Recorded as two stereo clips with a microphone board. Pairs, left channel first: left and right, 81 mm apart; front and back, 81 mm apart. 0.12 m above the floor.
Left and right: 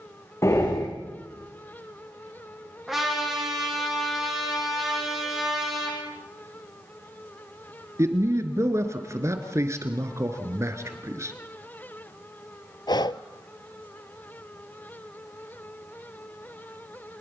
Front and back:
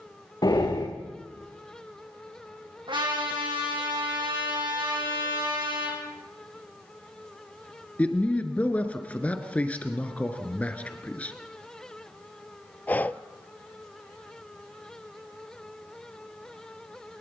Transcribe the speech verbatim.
It needed no effort for that face to knock off a masterpiece.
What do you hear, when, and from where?
0.4 s breathing: 35° left, 3.5 m
2.9 s a trumpet: 175° right, 7 m
8.0 s a man speaking: 65° right, 1.8 m
12.9 s breathing: 70° left, 0.5 m